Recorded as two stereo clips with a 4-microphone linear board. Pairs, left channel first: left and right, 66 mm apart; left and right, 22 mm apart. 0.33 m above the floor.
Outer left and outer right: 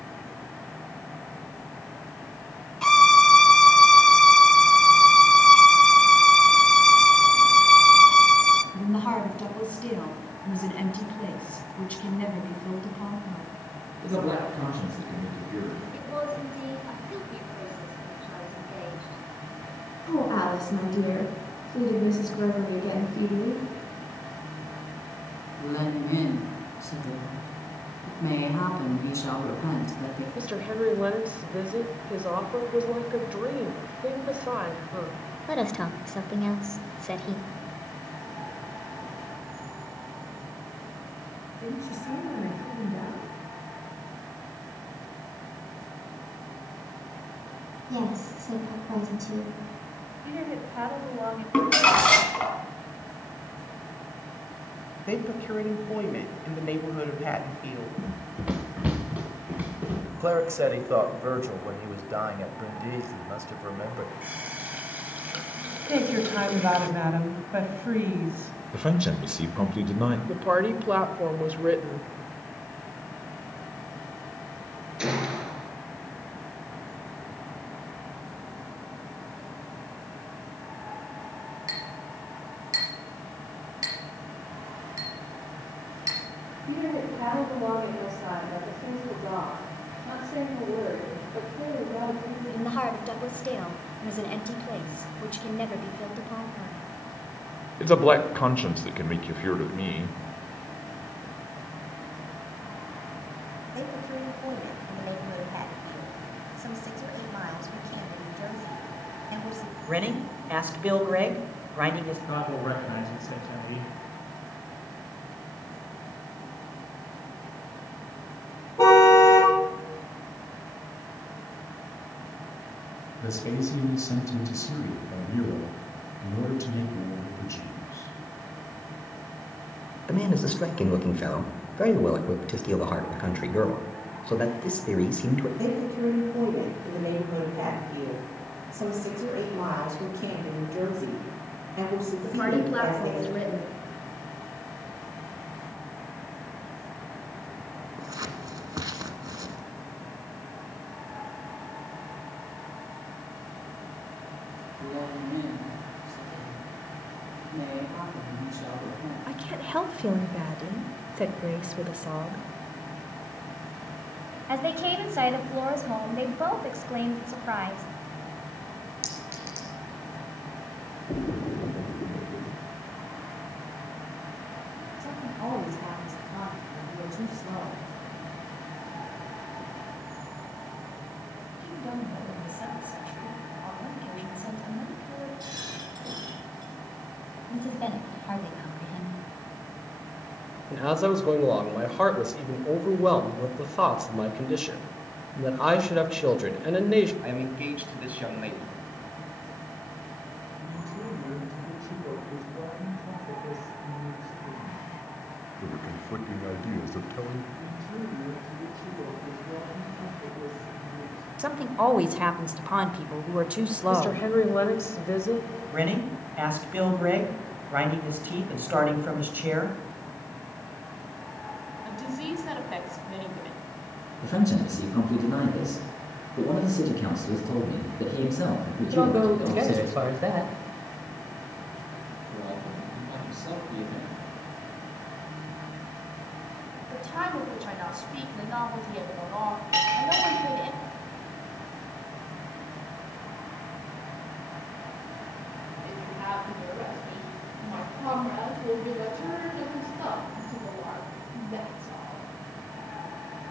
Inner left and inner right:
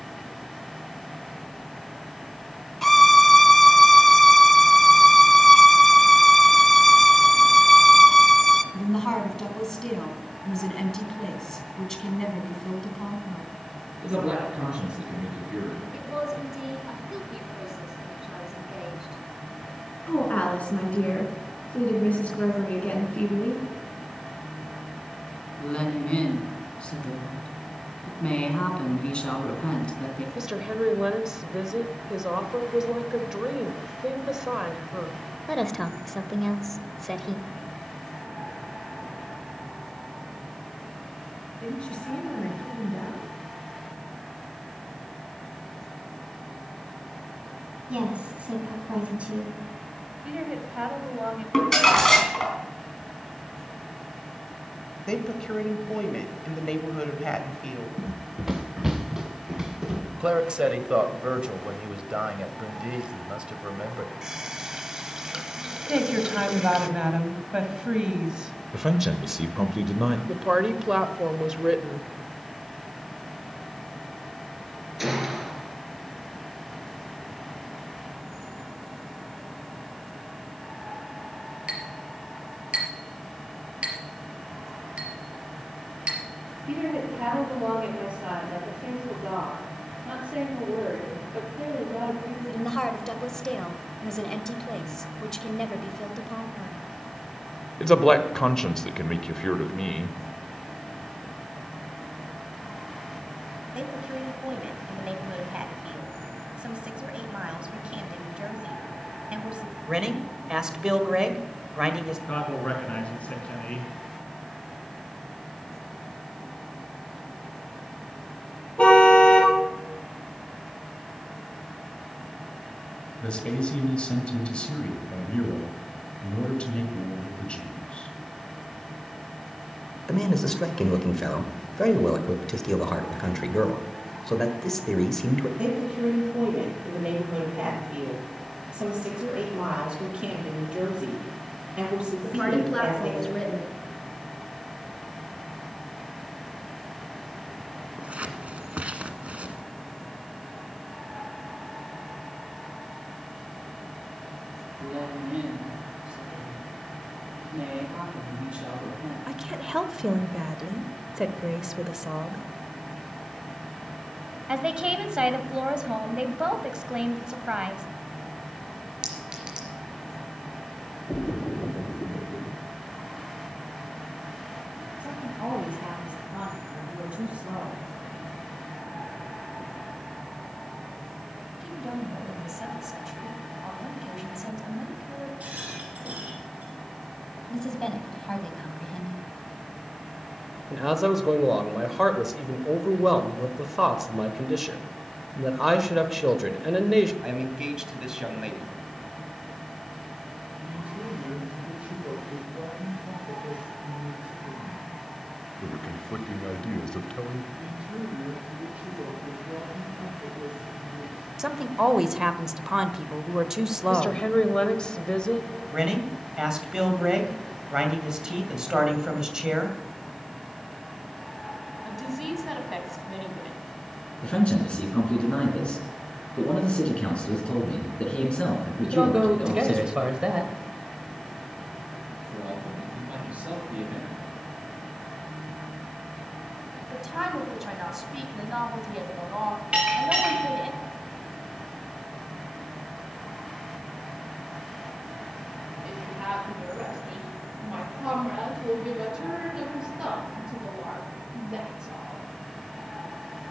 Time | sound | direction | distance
2.8 | a violin | 10° left (ahead or behind) | 0.9 m
8.7 | a woman speaking | 20° left (ahead or behind) | 3 m
14.0 | a man speaking | 35° right (ahead or behind) | 5.5 m
15.9 | a woman speaking | 20° right (ahead or behind) | 3.5 m
20.1 | a woman speaking | 75° left (ahead or behind) | 3 m
25.6 | a woman speaking | 45° left (ahead or behind) | 3.5 m
30.4 | a woman speaking | 20° right (ahead or behind) | 1.3 m
35.5 | a woman speaking | 10° left (ahead or behind) | 1.0 m
41.6 | a woman speaking | 45° left (ahead or behind) | 5 m
47.9 | a woman speaking | 65° right (ahead or behind) | 3 m
50.2 | a woman speaking | 35° right (ahead or behind) | 2.0 m
51.5 | crumpling | 20° left (ahead or behind) | 3.5 m
55.1 | a woman speaking | 25° left (ahead or behind) | 1.2 m
58.0 | running footsteps | 15° right (ahead or behind) | 1.1 m
60.2 | a man speaking | 40° right (ahead or behind) | 1.2 m
64.2 | a running tap | 25° right (ahead or behind) | 1.4 m
65.9 | a woman speaking | 35° right (ahead or behind) | 1.8 m
68.7 | a man speaking | 15° right (ahead or behind) | 1.0 m
70.3 | a woman speaking | 25° right (ahead or behind) | 0.9 m
75.0 | a gunshot | 10° right (ahead or behind) | 3 m
81.7 | a clink | 55° right (ahead or behind) | 4 m
86.7 | a woman speaking | 55° right (ahead or behind) | 7.5 m
92.5 | a woman speaking | 20° left (ahead or behind) | 1.4 m
97.8 | a man speaking | 25° left (ahead or behind) | 0.9 m
103.8 | a woman speaking | 50° right (ahead or behind) | 1.6 m
109.9 | a man speaking | 25° right (ahead or behind) | 1.6 m
112.3 | a man speaking | 65° left (ahead or behind) | 3.5 m
118.8 | a car horn | 50° left (ahead or behind) | 5 m
123.2 | a man speaking | 50° left (ahead or behind) | 2 m
130.1 | a man speaking | 20° left (ahead or behind) | 1.4 m
135.6 | a woman speaking | 50° right (ahead or behind) | 7.5 m
142.2 | a woman speaking | 20° left (ahead or behind) | 4 m
148.0 | scissors | 70° right (ahead or behind) | 1.2 m
154.8 | a woman speaking | 45° right (ahead or behind) | 7.5 m
159.3 | a woman speaking | 20° right (ahead or behind) | 0.8 m
164.5 | a woman speaking | 35° right (ahead or behind) | 1.5 m
169.0 | a clink | 35° right (ahead or behind) | 3 m
171.1 | a splash | 85° left | 1.3 m
175.0 | a woman speaking | 60° right (ahead or behind) | 7 m
181.6 | a woman speaking | 20° right (ahead or behind) | 2 m
185.4 | a rattle | 85° right | 4.5 m
187.5 | a woman speaking | 25° left (ahead or behind) | 2 m
190.7 | a man speaking | 10° right (ahead or behind) | 0.9 m
197.2 | a man speaking | 25° right (ahead or behind) | 2.0 m
200.6 | a man speaking | 60° right (ahead or behind) | 6.5 m
205.6 | a man speaking | 40° left (ahead or behind) | 1.1 m
207.5 | a man speaking | 75° right (ahead or behind) | 6 m
211.4 | a woman speaking | 20° right (ahead or behind) | 0.9 m
213.9 | a woman speaking | 40° left (ahead or behind) | 1.1 m
215.7 | a man speaking | 30° right (ahead or behind) | 2 m
221.8 | a woman speaking | centre (ahead or behind) | 3 m
224.2 | a man speaking | 55° left (ahead or behind) | 3.5 m
228.8 | a man speaking | 40° right (ahead or behind) | 1.4 m
232.3 | a man speaking | 80° right | 6 m
236.8 | a woman speaking | 15° right (ahead or behind) | 1.9 m
239.7 | a bell | 50° right (ahead or behind) | 7.5 m
245.8 | a woman speaking | 35° right (ahead or behind) | 6 m